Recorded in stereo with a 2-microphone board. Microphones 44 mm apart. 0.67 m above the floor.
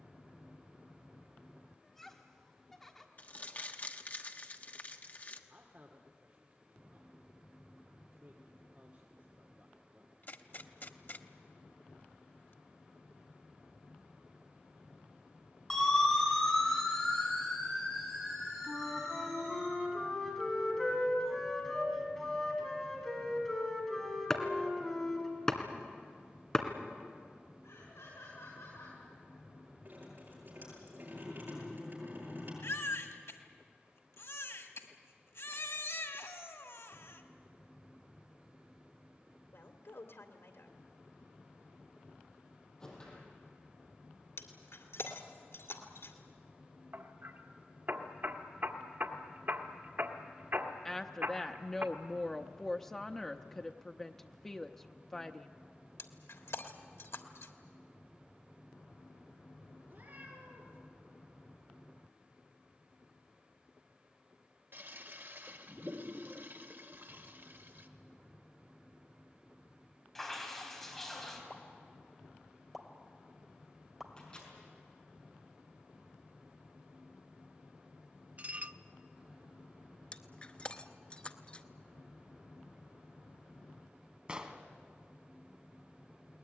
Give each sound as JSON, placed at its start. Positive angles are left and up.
{"t": 1.8, "sound": "laughter", "side_deg": 10, "distance_m": 1.2}
{"t": 3.2, "sound": "crumpling", "side_deg": 40, "distance_m": 1.2}
{"t": 5.5, "sound": "a man speaking", "side_deg": -45, "distance_m": 2.0}
{"t": 10.2, "sound": "a gunshot", "side_deg": 50, "distance_m": 1.0}
{"t": 15.7, "sound": "a siren", "side_deg": 10, "distance_m": 4.5}
{"t": 18.7, "sound": "a flute", "side_deg": 5, "distance_m": 4.5}
{"t": 24.3, "sound": "chopping", "side_deg": 10, "distance_m": 2.0}
{"t": 27.6, "sound": "laughter", "side_deg": 75, "distance_m": 9.0}
{"t": 29.9, "sound": "dripping", "side_deg": -50, "distance_m": 9.0}
{"t": 32.6, "sound": "a baby crying", "side_deg": 85, "distance_m": 1.7}
{"t": 39.5, "sound": "a woman speaking", "side_deg": 75, "distance_m": 2.5}
{"t": 42.8, "sound": "a whoosh", "side_deg": 15, "distance_m": 6.0}
{"t": 44.4, "sound": "breaking glass", "side_deg": 75, "distance_m": 2.0}
{"t": 46.9, "sound": "hammering", "side_deg": -50, "distance_m": 1.5}
{"t": 50.9, "sound": "a woman speaking", "side_deg": 10, "distance_m": 0.6}
{"t": 56.0, "sound": "breaking glass", "side_deg": 80, "distance_m": 1.6}
{"t": 59.9, "sound": "a cat meowing", "side_deg": -50, "distance_m": 6.0}
{"t": 64.7, "sound": "a toilet flushing", "side_deg": -60, "distance_m": 1.6}
{"t": 70.2, "sound": "dripping", "side_deg": 5, "distance_m": 4.0}
{"t": 71.5, "sound": "a pop", "side_deg": -5, "distance_m": 2.0}
{"t": 74.2, "sound": "a microwave", "side_deg": 20, "distance_m": 6.0}
{"t": 78.4, "sound": "dishes clattering", "side_deg": -40, "distance_m": 0.6}
{"t": 80.1, "sound": "breaking glass", "side_deg": 30, "distance_m": 0.8}
{"t": 84.3, "sound": "an explosion", "side_deg": -25, "distance_m": 1.5}